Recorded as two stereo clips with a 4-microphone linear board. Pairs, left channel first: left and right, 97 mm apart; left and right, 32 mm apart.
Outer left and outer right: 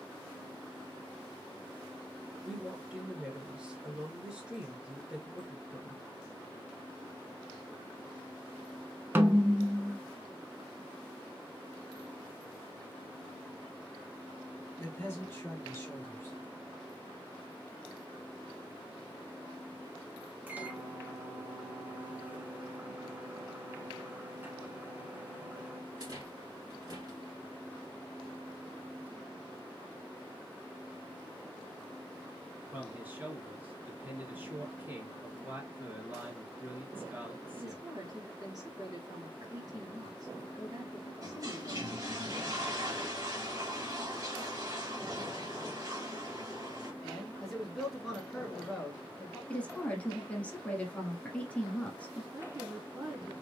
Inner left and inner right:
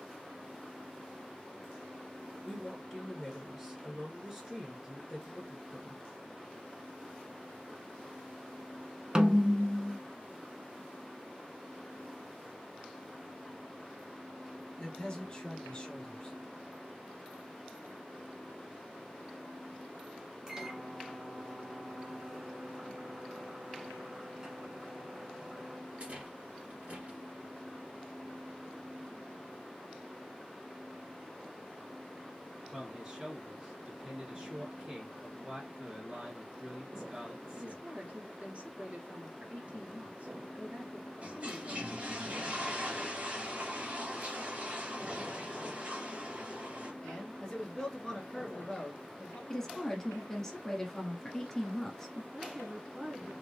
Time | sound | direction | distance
2.5 | a woman speaking | 10° right (ahead or behind) | 1.9 m
9.2 | a snare drum | 25° right (ahead or behind) | 0.6 m
14.8 | a man speaking | 25° left (ahead or behind) | 2 m
20.5 | a microwave | 20° right (ahead or behind) | 1.2 m
25.9 | a rattle | 45° right (ahead or behind) | 2.5 m
32.7 | a man speaking | 20° right (ahead or behind) | 2 m
37.5 | a woman speaking | 40° right (ahead or behind) | 2.5 m
41.2 | a toilet flushing | 40° right (ahead or behind) | 2.5 m
47.0 | a man speaking | 5° left (ahead or behind) | 1.5 m
49.5 | a woman speaking | 15° left (ahead or behind) | 1.1 m
52.3 | a woman speaking | 35° right (ahead or behind) | 1.5 m